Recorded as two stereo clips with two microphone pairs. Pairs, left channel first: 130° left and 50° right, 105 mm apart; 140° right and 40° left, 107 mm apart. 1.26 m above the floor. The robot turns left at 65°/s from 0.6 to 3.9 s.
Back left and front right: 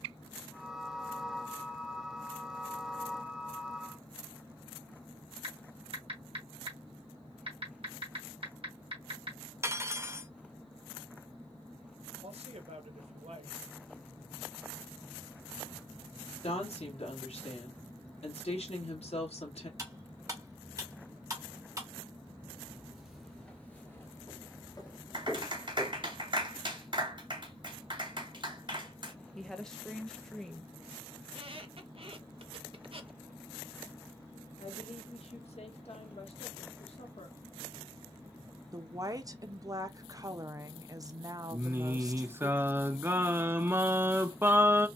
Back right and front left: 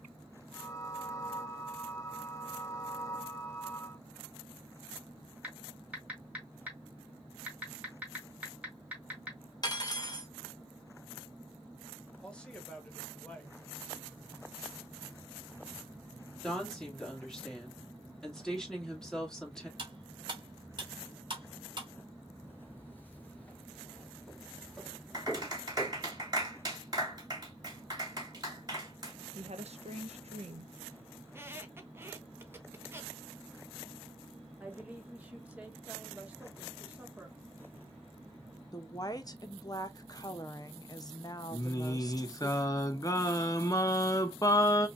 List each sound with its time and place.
5.4 s typing on a keyboard: 35° right, 2 m
9.6 s cutlery clinking: 105° right, 0.8 m
12.2 s a man speaking: 60° right, 1.1 m
16.4 s a woman speaking: 135° left, 1.6 m
19.8 s cutlery clinking: 5° left, 1.3 m
22.4 s footsteps: 100° right, 1.3 m; by 26.1 s 125° left, 1.9 m
25.1 s a clap: 10° right, 2.5 m
29.4 s a woman speaking: 45° left, 0.9 m
31.2 s a squeak: 25° right, 0.7 m
34.6 s a woman speaking: 115° left, 1.1 m
38.7 s a woman speaking: 95° right, 0.6 m
41.5 s singing: 105° right, 0.5 m